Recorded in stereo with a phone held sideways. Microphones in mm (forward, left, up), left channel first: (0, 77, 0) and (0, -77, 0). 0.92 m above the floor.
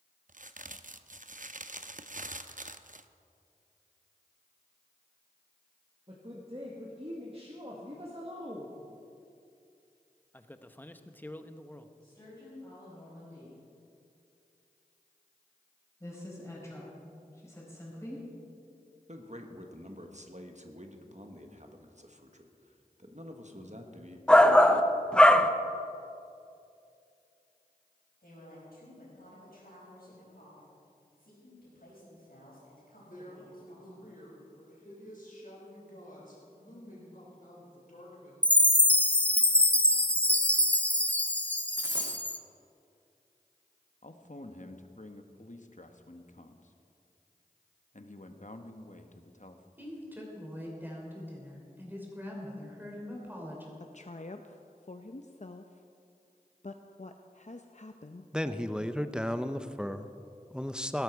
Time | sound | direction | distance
0.3 | a crack | 55° right (ahead or behind) | 0.5 m
6.1 | a woman speaking | 35° right (ahead or behind) | 1.6 m
10.3 | a man speaking | 10° left (ahead or behind) | 0.8 m
12.0 | a woman speaking | 20° left (ahead or behind) | 4.5 m
16.0 | a woman speaking | 20° left (ahead or behind) | 5 m
19.1 | a man speaking | 50° right (ahead or behind) | 1.3 m
24.3 | a shout | 5° left (ahead or behind) | 0.7 m
28.2 | a woman speaking | 70° left (ahead or behind) | 5.5 m
33.0 | a woman speaking | 60° left (ahead or behind) | 4.5 m
38.4 | a chime | 10° left (ahead or behind) | 0.7 m
41.8 | a dropped coin | 15° right (ahead or behind) | 3.5 m
44.0 | a man speaking | 55° left (ahead or behind) | 1.0 m
49.8 | a woman speaking | 10° right (ahead or behind) | 2.5 m
53.8 | a woman speaking | 50° left (ahead or behind) | 0.6 m
58.3 | a man speaking | 5° right (ahead or behind) | 0.6 m